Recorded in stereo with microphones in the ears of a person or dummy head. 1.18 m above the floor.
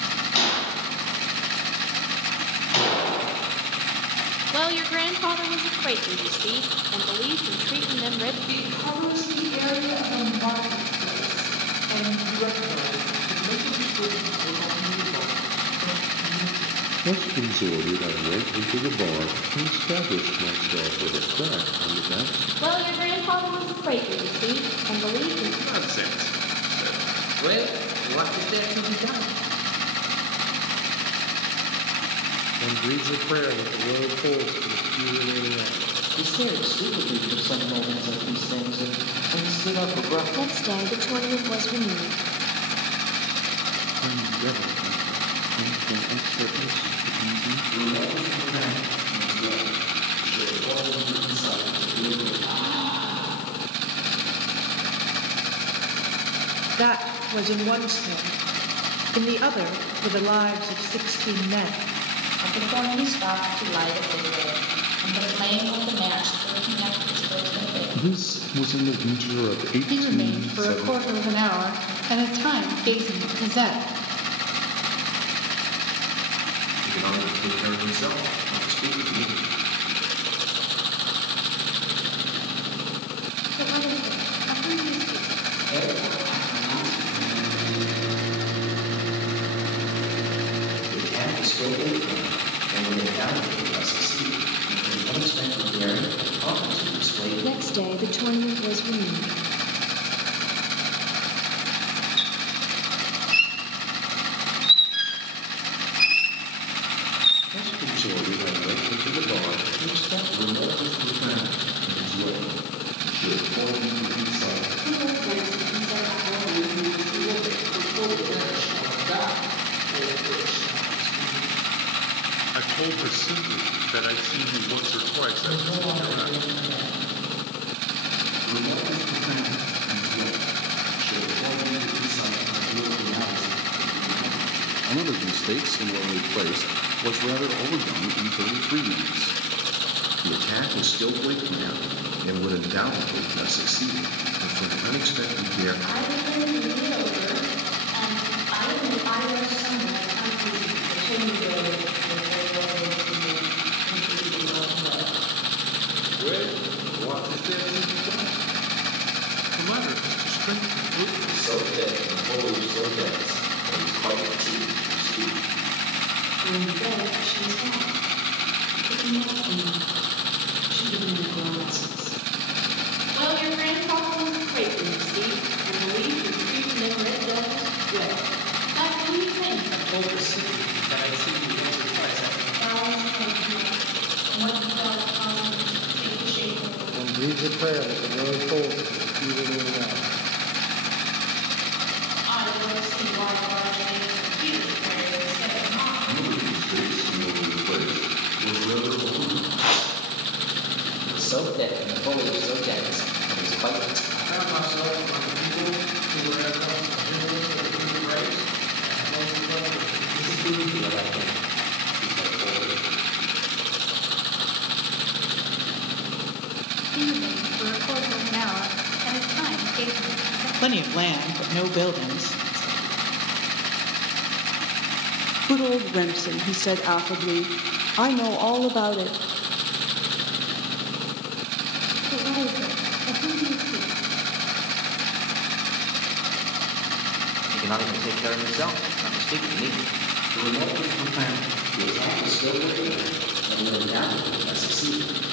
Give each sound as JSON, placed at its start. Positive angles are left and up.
{"t": 0.3, "sound": "a gunshot", "side_deg": 40, "distance_m": 3.0}
{"t": 4.5, "sound": "a woman speaking", "side_deg": 5, "distance_m": 0.5}
{"t": 8.5, "sound": "a woman speaking", "side_deg": 65, "distance_m": 3.5}
{"t": 12.3, "sound": "a man speaking", "side_deg": 40, "distance_m": 1.6}
{"t": 17.1, "sound": "a man speaking", "side_deg": -15, "distance_m": 0.5}
{"t": 22.6, "sound": "a woman speaking", "side_deg": 20, "distance_m": 1.0}
{"t": 25.6, "sound": "a man speaking", "side_deg": 55, "distance_m": 1.0}
{"t": 27.4, "sound": "a man speaking", "side_deg": -70, "distance_m": 1.4}
{"t": 32.6, "sound": "a man speaking", "side_deg": 65, "distance_m": 0.7}
{"t": 36.2, "sound": "a man speaking", "side_deg": 30, "distance_m": 1.3}
{"t": 40.4, "sound": "a woman speaking", "side_deg": 5, "distance_m": 0.7}
{"t": 44.0, "sound": "a man speaking", "side_deg": -70, "distance_m": 0.6}
{"t": 47.7, "sound": "a man speaking", "side_deg": 75, "distance_m": 3.0}
{"t": 52.4, "sound": "a gasp", "side_deg": -30, "distance_m": 0.9}
{"t": 56.8, "sound": "a woman speaking", "side_deg": -50, "distance_m": 0.5}
{"t": 62.4, "sound": "a woman speaking", "side_deg": -20, "distance_m": 2.0}
{"t": 68.0, "sound": "a man speaking", "side_deg": 50, "distance_m": 0.5}
{"t": 69.9, "sound": "a woman speaking", "side_deg": -25, "distance_m": 0.9}
{"t": 76.8, "sound": "a man speaking", "side_deg": -75, "distance_m": 2.0}
{"t": 83.6, "sound": "a woman speaking", "side_deg": 65, "distance_m": 1.2}
{"t": 85.7, "sound": "a woman speaking", "side_deg": 45, "distance_m": 5.5}
{"t": 87.1, "sound": "a microwave", "side_deg": -65, "distance_m": 1.3}
{"t": 90.9, "sound": "a man speaking", "side_deg": 25, "distance_m": 4.5}
{"t": 97.4, "sound": "a woman speaking", "side_deg": 55, "distance_m": 1.0}
{"t": 102.2, "sound": "a squeak", "side_deg": 0, "distance_m": 0.6}
{"t": 107.5, "sound": "a man speaking", "side_deg": 40, "distance_m": 1.7}
{"t": 110.3, "sound": "a man speaking", "side_deg": -65, "distance_m": 1.5}
{"t": 114.8, "sound": "a woman speaking", "side_deg": -25, "distance_m": 3.5}
{"t": 116.2, "sound": "a woman speaking", "side_deg": -30, "distance_m": 3.0}
{"t": 122.5, "sound": "a man speaking", "side_deg": 75, "distance_m": 0.9}
{"t": 125.4, "sound": "a man speaking", "side_deg": 25, "distance_m": 3.0}
{"t": 128.5, "sound": "a man speaking", "side_deg": -90, "distance_m": 1.7}
{"t": 134.9, "sound": "a man speaking", "side_deg": -25, "distance_m": 0.6}
{"t": 140.2, "sound": "a man speaking", "side_deg": -80, "distance_m": 1.0}
{"t": 145.8, "sound": "a woman speaking", "side_deg": 35, "distance_m": 3.5}
{"t": 150.9, "sound": "a woman speaking", "side_deg": 65, "distance_m": 5.0}
{"t": 156.2, "sound": "a man speaking", "side_deg": 15, "distance_m": 1.5}
{"t": 159.6, "sound": "a man speaking", "side_deg": -80, "distance_m": 0.9}
{"t": 161.2, "sound": "a man speaking", "side_deg": -10, "distance_m": 4.0}
{"t": 166.4, "sound": "a woman speaking", "side_deg": 35, "distance_m": 4.5}
{"t": 173.2, "sound": "a woman speaking", "side_deg": -50, "distance_m": 3.0}
{"t": 179.7, "sound": "a man speaking", "side_deg": 70, "distance_m": 2.5}
{"t": 182.6, "sound": "a woman speaking", "side_deg": 50, "distance_m": 6.0}
{"t": 186.9, "sound": "a man speaking", "side_deg": -25, "distance_m": 1.0}
{"t": 192.3, "sound": "a woman speaking", "side_deg": 45, "distance_m": 6.5}
{"t": 196.0, "sound": "a man speaking", "side_deg": -75, "distance_m": 2.0}
{"t": 199.6, "sound": "a whoosh", "side_deg": 45, "distance_m": 0.9}
{"t": 201.1, "sound": "a man speaking", "side_deg": 30, "distance_m": 1.9}
{"t": 204.1, "sound": "a man speaking", "side_deg": 60, "distance_m": 4.0}
{"t": 210.1, "sound": "a man speaking", "side_deg": 20, "distance_m": 3.0}
{"t": 216.9, "sound": "a woman speaking", "side_deg": 10, "distance_m": 1.4}
{"t": 220.6, "sound": "a woman speaking", "side_deg": 35, "distance_m": 0.9}
{"t": 225.5, "sound": "a woman speaking", "side_deg": 25, "distance_m": 0.5}
{"t": 232.1, "sound": "a woman speaking", "side_deg": -10, "distance_m": 1.2}
{"t": 237.5, "sound": "a man speaking", "side_deg": 0, "distance_m": 1.3}
{"t": 240.3, "sound": "a man speaking", "side_deg": 10, "distance_m": 2.5}
{"t": 241.8, "sound": "a man speaking", "side_deg": 70, "distance_m": 2.5}